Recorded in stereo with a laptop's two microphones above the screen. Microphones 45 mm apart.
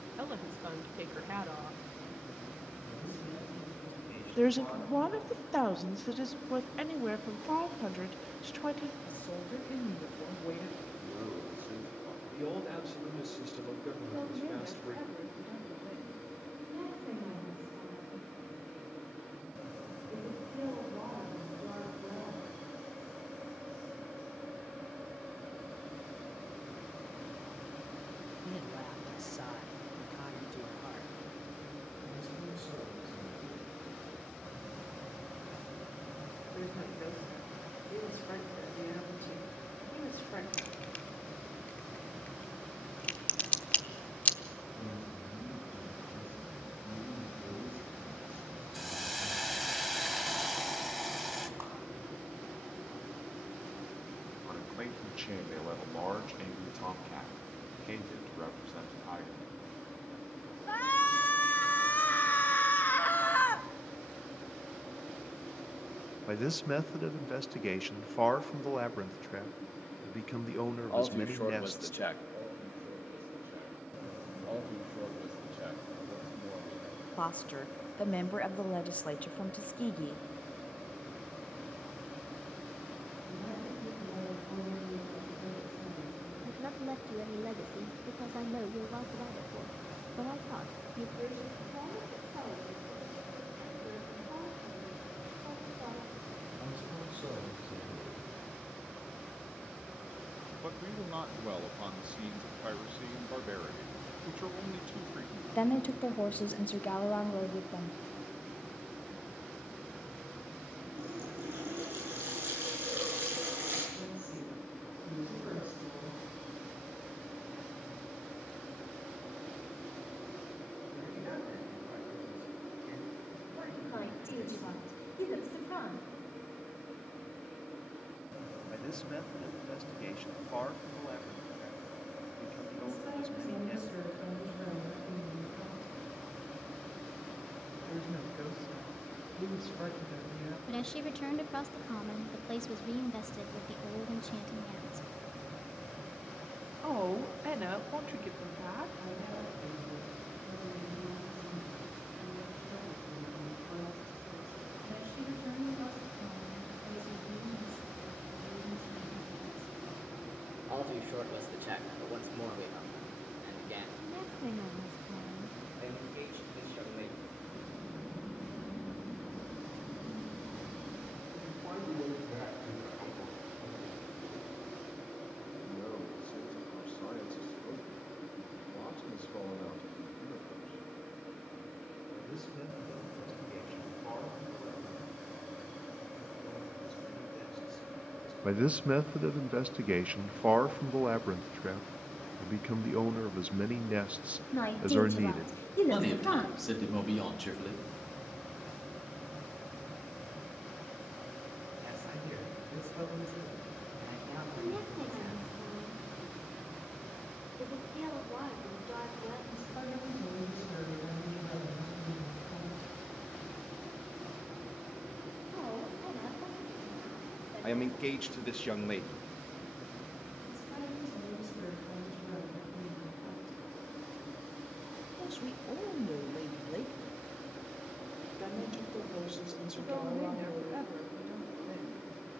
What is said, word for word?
Ella has time to take her hat off. There isn't one of the thousands that is worth anywhere from five hundred to twenty. A soldier in uniform waited for rows, and the old absolutist system of government Though was fast Nimbus breaking. ever done away. Can't say mine is fine. It's a still wild and dark land. Ian laughed and sighed and caught him to her heart. It's full circle, isn't it? There's no Joseph. He was frightened at the empty. He was frightened. There's one thing Joseph really goes for is on a clanking chain they let a large, angry tomcat painted to represent a tiger. By this method of investigation, far from the labyrinth trap, I've become the owner of All as many nests. All too short was the check. All too short was the check. But what's more? All too short was the check. But what's more, we hope. Foster, the member of the legislature from Tuskegee. You have the people I appointed to look after basic science here. I've not left you any legacy because I know you're well provided for. But I thought you... There isn't one of the thousands that is worth anywhere from five hundred to twenty-five hundred. I suppose so, said Dave. But we will not dwell upon the scenes of piracy and barbarity, which are only too frequent. Then they took their horses, and Sir Galeron rode with them. Let's see. Here's the first floor. Where did you go then, in white robes? And what do you call it, Tijibot? He looks surprised. By this method of investigation, far from the labyrinth trap, I become the owner of as many nests. Disturbed by his row not being in the hut. There's no ghost now. He was frightened at reality. But as she returned across the common, the place was reinvested with the old enchanting ants. Oh, Enna, won't you give them back? I have, Joseph, but there is one someplace too much trouble for him with flights to fix it. But as she returned across the common, the place was reinvested with the old enchanting ants. All too short was the check, but once more we hope. And again. Next thing I must find. I am engaged to this young lady. Did you find the way back to the outlaw canyon fort? No, the scent of our science has spoken. Lawton has fallen out of the universe. By this method of investigation, far from the labyrinth trap, I become the owner of as many nests as... By this method of investigation, far from the labyrinth trap, I become the owner of as many nests My as are needed. Plenty of time, said de Morbihan cheerfully. Yes, I hear. It's totally true. And I cannot believe the next thing I must find is a tale of wild and dark west. The sight was only disturbed by his row not being in the hut. Oh, Enna, won't you give them back? I am engaged to this young lady. The sight was only disturbed by his row not being in the hut. Of course, we all know Lady Blakeney. Then they took their horses, and Sir Galeron rode. Though Ninda forever were done the win.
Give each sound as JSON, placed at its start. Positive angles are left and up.
{"t": 0.2, "sound": "a woman speaking", "side_deg": -50, "distance_m": 1.4}
{"t": 2.9, "sound": "a man speaking", "side_deg": 45, "distance_m": 8.5}
{"t": 4.4, "sound": "a woman speaking", "side_deg": 5, "distance_m": 1.2}
{"t": 9.1, "sound": "a woman speaking", "side_deg": 40, "distance_m": 1.5}
{"t": 10.9, "sound": "a man speaking", "side_deg": -50, "distance_m": 2.5}
{"t": 12.3, "sound": "a man speaking", "side_deg": 0, "distance_m": 3.0}
{"t": 14.0, "sound": "a woman speaking", "side_deg": -30, "distance_m": 2.0}
{"t": 16.6, "sound": "a woman speaking", "side_deg": -35, "distance_m": 4.0}
{"t": 28.4, "sound": "a man speaking", "side_deg": 5, "distance_m": 0.9}
{"t": 32.1, "sound": "a man speaking", "side_deg": 5, "distance_m": 7.0}
{"t": 36.5, "sound": "a woman speaking", "side_deg": 45, "distance_m": 3.0}
{"t": 40.5, "sound": "a crack", "side_deg": 35, "distance_m": 0.8}
{"t": 44.8, "sound": "a man speaking", "side_deg": -50, "distance_m": 8.5}
{"t": 48.7, "sound": "a hiss", "side_deg": 0, "distance_m": 2.5}
{"t": 51.6, "sound": "a whoosh", "side_deg": -80, "distance_m": 4.5}
{"t": 54.5, "sound": "a man speaking", "side_deg": -20, "distance_m": 1.6}
{"t": 60.7, "sound": "a shout", "side_deg": 45, "distance_m": 1.0}
{"t": 66.3, "sound": "a man speaking", "side_deg": 0, "distance_m": 0.9}
{"t": 70.9, "sound": "a man speaking", "side_deg": 60, "distance_m": 1.0}
{"t": 72.3, "sound": "a man speaking", "side_deg": -75, "distance_m": 3.5}
{"t": 74.4, "sound": "a man speaking", "side_deg": -20, "distance_m": 1.3}
{"t": 77.2, "sound": "a woman speaking", "side_deg": 35, "distance_m": 0.9}
{"t": 83.2, "sound": "a woman speaking", "side_deg": 15, "distance_m": 8.5}
{"t": 86.5, "sound": "a woman speaking", "side_deg": -30, "distance_m": 0.6}
{"t": 91.2, "sound": "a woman speaking", "side_deg": -75, "distance_m": 2.5}
{"t": 96.6, "sound": "a man speaking", "side_deg": -35, "distance_m": 6.0}
{"t": 100.6, "sound": "a man speaking", "side_deg": -30, "distance_m": 1.0}
{"t": 105.5, "sound": "a woman speaking", "side_deg": 35, "distance_m": 0.8}
{"t": 111.0, "sound": "a running tap", "side_deg": -55, "distance_m": 8.5}
{"t": 113.9, "sound": "a woman speaking", "side_deg": -40, "distance_m": 10.0}
{"t": 120.9, "sound": "a man speaking", "side_deg": -35, "distance_m": 9.0}
{"t": 123.9, "sound": "a woman speaking", "side_deg": 75, "distance_m": 3.5}
{"t": 128.7, "sound": "a man speaking", "side_deg": 20, "distance_m": 1.6}
{"t": 132.8, "sound": "a woman speaking", "side_deg": -25, "distance_m": 9.5}
{"t": 137.9, "sound": "a woman speaking", "side_deg": 0, "distance_m": 4.5}
{"t": 140.7, "sound": "a woman speaking", "side_deg": 15, "distance_m": 1.0}
{"t": 146.8, "sound": "a woman speaking", "side_deg": -35, "distance_m": 1.8}
{"t": 149.0, "sound": "a woman speaking", "side_deg": -85, "distance_m": 10.0}
{"t": 154.8, "sound": "a woman speaking", "side_deg": -65, "distance_m": 6.5}
{"t": 160.7, "sound": "a man speaking", "side_deg": -50, "distance_m": 3.0}
{"t": 164.0, "sound": "a woman speaking", "side_deg": -45, "distance_m": 1.0}
{"t": 165.8, "sound": "a man speaking", "side_deg": -60, "distance_m": 4.5}
{"t": 167.5, "sound": "a sliding door", "side_deg": -10, "distance_m": 6.5}
{"t": 171.3, "sound": "a man speaking", "side_deg": -45, "distance_m": 3.5}
{"t": 175.6, "sound": "a man speaking", "side_deg": 30, "distance_m": 1.7}
{"t": 182.1, "sound": "a man speaking", "side_deg": 10, "distance_m": 3.0}
{"t": 188.4, "sound": "a man speaking", "side_deg": -30, "distance_m": 0.6}
{"t": 194.5, "sound": "a woman speaking", "side_deg": 70, "distance_m": 2.5}
{"t": 195.9, "sound": "a man speaking", "side_deg": -5, "distance_m": 2.5}
{"t": 201.8, "sound": "a man speaking", "side_deg": -80, "distance_m": 8.5}
{"t": 204.6, "sound": "a woman speaking", "side_deg": -25, "distance_m": 3.0}
{"t": 209.5, "sound": "a woman speaking", "side_deg": 35, "distance_m": 7.5}
{"t": 215.5, "sound": "a woman speaking", "side_deg": -25, "distance_m": 1.8}
{"t": 217.6, "sound": "a man speaking", "side_deg": 15, "distance_m": 0.8}
{"t": 220.5, "sound": "a woman speaking", "side_deg": 5, "distance_m": 9.0}
{"t": 225.2, "sound": "a woman speaking", "side_deg": 5, "distance_m": 1.0}
{"t": 228.4, "sound": "a woman speaking", "side_deg": -15, "distance_m": 2.5}
{"t": 229.8, "sound": "a woman speaking", "side_deg": -70, "distance_m": 2.0}